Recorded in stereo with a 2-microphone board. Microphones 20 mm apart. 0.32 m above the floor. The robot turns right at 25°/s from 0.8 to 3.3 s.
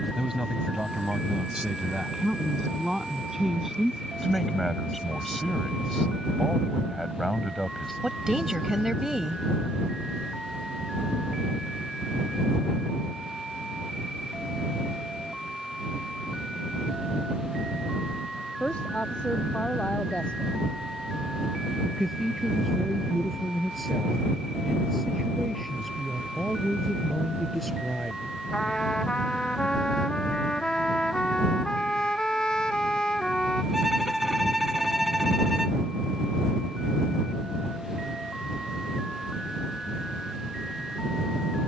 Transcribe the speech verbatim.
There was nothing for Doctor Martinelli to say to that. Well, a lot has changed since. To make matters more serious, Baldwin had rounded up his... What danger can there be? First Officer Carlisle Dustin. The cathedral is very beautiful in itself, and its situation is beyond all words of mine to describe.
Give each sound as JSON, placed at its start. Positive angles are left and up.
{"t": 0.1, "sound": "a man speaking", "azimuth_deg": -150}
{"t": 2.1, "sound": "a woman speaking", "side_deg": -45}
{"t": 4.2, "sound": "a man speaking", "side_deg": 5}
{"t": 8.0, "sound": "a woman speaking", "side_deg": -20}
{"t": 18.6, "sound": "a woman speaking", "side_deg": 70}
{"t": 21.8, "sound": "a man speaking", "side_deg": 0}
{"t": 28.5, "sound": "a trumpet", "side_deg": 35}
{"t": 33.7, "sound": "a violin", "side_deg": -10}